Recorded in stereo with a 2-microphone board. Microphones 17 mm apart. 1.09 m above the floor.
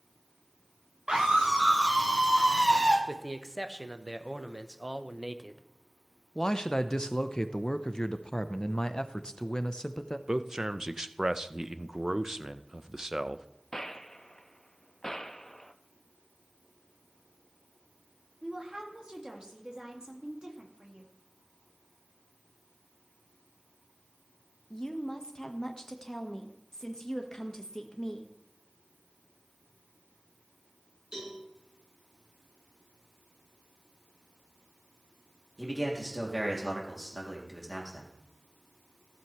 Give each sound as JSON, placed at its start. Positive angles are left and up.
{"t": 1.1, "sound": "a scream", "side_deg": -80, "distance_m": 4.0}
{"t": 3.1, "sound": "a man speaking", "side_deg": -10, "distance_m": 0.8}
{"t": 6.3, "sound": "a man speaking", "side_deg": 40, "distance_m": 0.6}
{"t": 10.3, "sound": "a man speaking", "side_deg": -35, "distance_m": 0.6}
{"t": 13.7, "sound": "a gunshot", "side_deg": 40, "distance_m": 0.6}
{"t": 18.4, "sound": "a woman speaking", "side_deg": -55, "distance_m": 2.0}
{"t": 24.7, "sound": "a woman speaking", "side_deg": 40, "distance_m": 1.3}
{"t": 31.1, "sound": "a cowbell", "side_deg": -55, "distance_m": 5.5}
{"t": 35.6, "sound": "a man speaking", "side_deg": 25, "distance_m": 2.5}